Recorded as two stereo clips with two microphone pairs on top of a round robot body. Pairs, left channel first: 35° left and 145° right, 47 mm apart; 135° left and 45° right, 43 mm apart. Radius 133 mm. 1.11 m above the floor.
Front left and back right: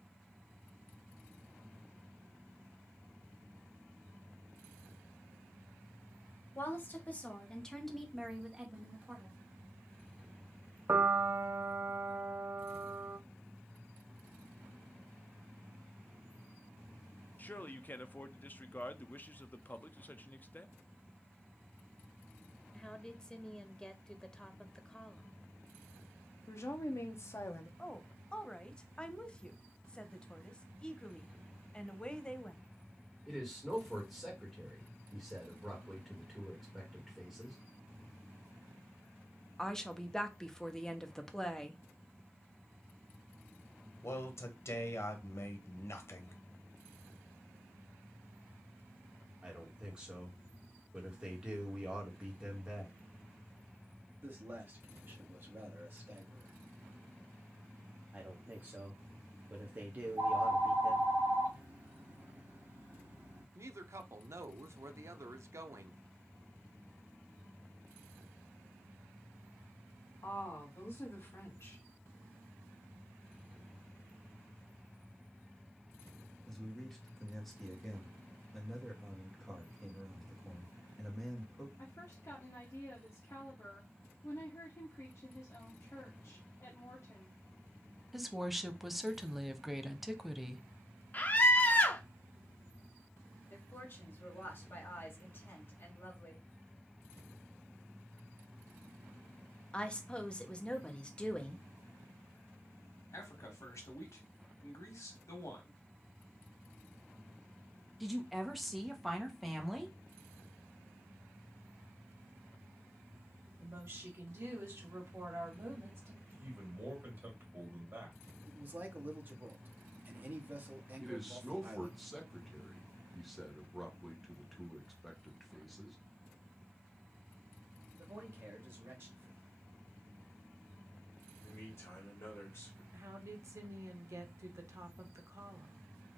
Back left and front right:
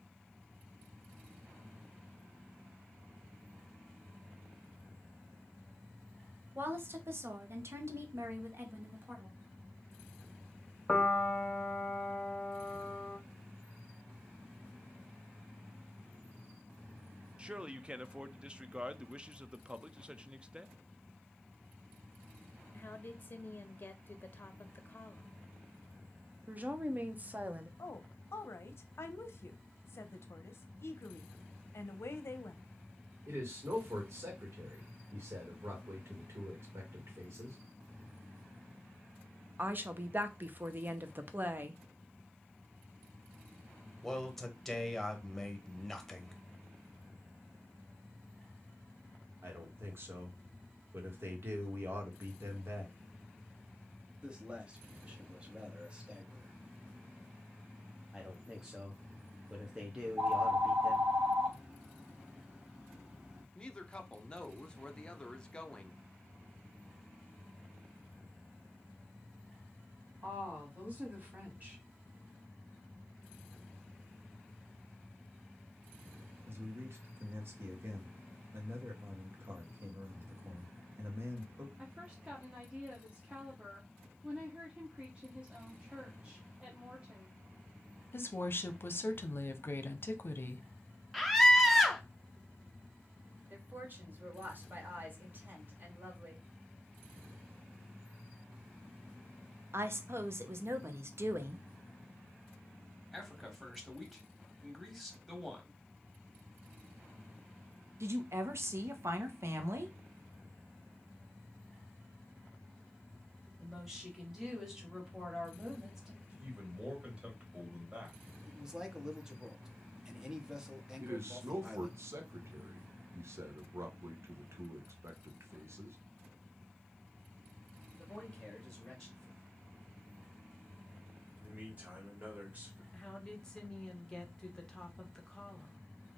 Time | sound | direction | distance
6.5 | a woman speaking | 5° right | 1.1 m
10.9 | a piano | 145° right | 0.5 m
17.4 | a man speaking | straight ahead | 0.5 m
22.7 | a woman speaking | 110° left | 0.7 m
26.5 | a woman speaking | 5° left | 0.7 m
27.8 | a woman speaking | 105° left | 0.5 m
33.3 | a man speaking | 55° right | 1.3 m
39.6 | a woman speaking | 45° right | 0.8 m
44.0 | a man speaking | 50° left | 1.1 m
49.4 | a man speaking | 75° right | 1.3 m
54.2 | a man speaking | 105° right | 1.5 m
58.1 | a man speaking | 110° right | 0.8 m
60.0 | a phone ringing | 115° right | 1.9 m
63.5 | a woman speaking | 150° right | 0.7 m
70.2 | a woman speaking | 5° left | 1.9 m
76.5 | a man speaking | 50° right | 1.1 m
81.8 | a woman speaking | 15° left | 0.9 m
88.1 | a woman speaking | 135° left | 0.8 m
91.1 | a scream | 35° left | 0.7 m
93.5 | a woman speaking | 10° right | 1.9 m
99.7 | a woman speaking | 35° right | 0.8 m
103.1 | a man speaking | 45° left | 1.4 m
108.0 | a woman speaking | 55° right | 0.8 m
113.6 | a woman speaking | 125° right | 1.8 m
116.2 | a man speaking | 105° right | 2 m
118.5 | a man speaking | 110° right | 1.1 m
121.0 | a man speaking | 55° right | 0.8 m
128.0 | a man speaking | 145° right | 1.6 m
131.4 | a man speaking | 10° left | 1.7 m
132.9 | a woman speaking | 145° right | 1.1 m